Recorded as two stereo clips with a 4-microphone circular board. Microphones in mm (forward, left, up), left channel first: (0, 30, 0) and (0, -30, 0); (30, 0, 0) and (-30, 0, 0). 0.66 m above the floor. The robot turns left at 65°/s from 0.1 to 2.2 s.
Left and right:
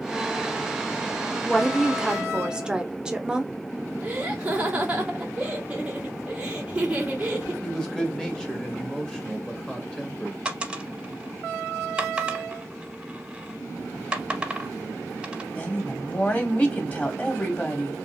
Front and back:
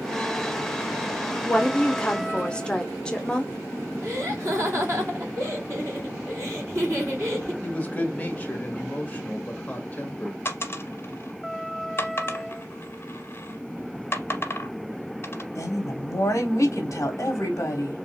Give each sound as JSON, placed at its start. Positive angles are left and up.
{"t": 1.5, "sound": "a woman speaking", "azimuth_deg": 10, "distance_m": 0.6}
{"t": 4.0, "sound": "laughter", "azimuth_deg": -160, "distance_m": 1.4}
{"t": 7.6, "sound": "a man speaking", "azimuth_deg": 20, "distance_m": 1.1}
{"t": 10.4, "sound": "a dropped coin", "azimuth_deg": -25, "distance_m": 0.6}
{"t": 15.6, "sound": "a woman speaking", "azimuth_deg": 25, "distance_m": 1.2}